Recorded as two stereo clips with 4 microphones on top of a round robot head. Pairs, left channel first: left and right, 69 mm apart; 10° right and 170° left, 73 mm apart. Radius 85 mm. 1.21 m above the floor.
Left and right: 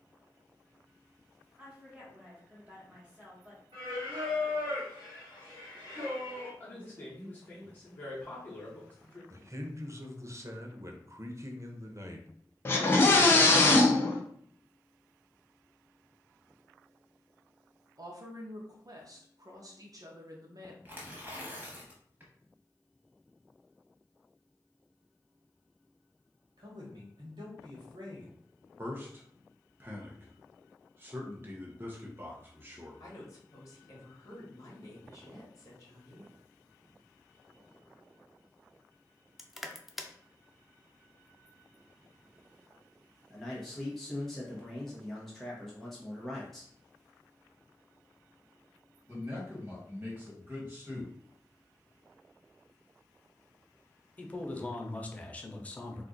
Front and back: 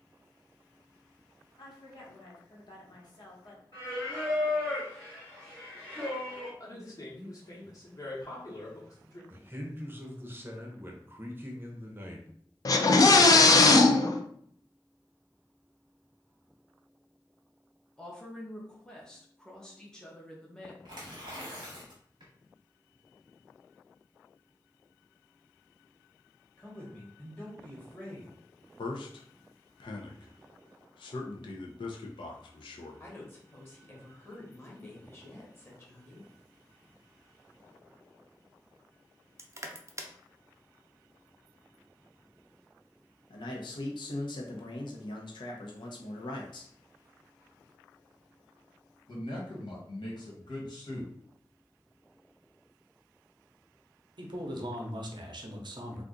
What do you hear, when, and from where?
1.6 s a woman speaking: 15° right, 1.3 m
3.7 s singing: 70° right, 1.1 m
6.6 s a woman speaking: 30° left, 1.2 m
9.3 s a man speaking: 130° right, 0.7 m
12.7 s a scream: 30° left, 0.6 m
18.0 s a woman speaking: 85° right, 0.7 m
20.9 s tearing paper: 150° right, 0.8 m
26.6 s a man speaking: 85° right, 1.1 m
28.8 s a man speaking: 25° right, 0.5 m
33.0 s a woman speaking: 50° left, 1.2 m
39.4 s crushing: straight behind, 0.6 m
43.3 s a man speaking: 5° left, 0.8 m
49.1 s a man speaking: 20° right, 1.6 m
54.2 s a man speaking: 160° left, 0.7 m